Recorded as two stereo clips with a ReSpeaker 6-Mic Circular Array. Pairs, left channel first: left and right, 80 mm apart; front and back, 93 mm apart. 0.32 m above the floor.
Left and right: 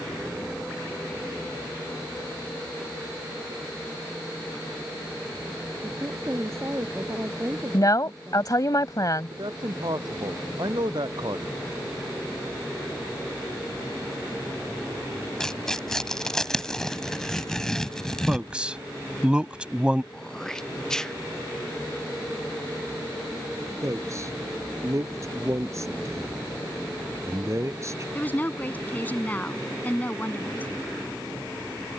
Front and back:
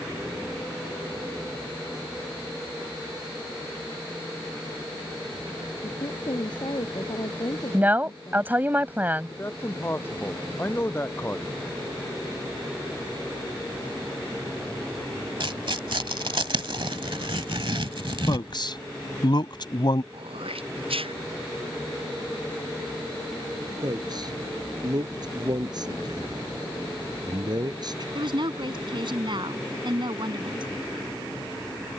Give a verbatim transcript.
No, I'll tell you my plan. That's impossible. I know that, Carter. Folks, looked one. Folks, looked once, and next. There was no great occasion now, and no wonderment.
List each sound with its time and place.
5.8 s a woman speaking: 35° right; by 8.5 s 40° right
7.7 s a woman speaking: 115° left
9.3 s a man speaking: 65° right
15.4 s tearing paper: 170° left
18.3 s a man speaking: 15° right
20.1 s throat clearing: 170° left
23.8 s a man speaking: 140° right
28.1 s a woman speaking: 155° left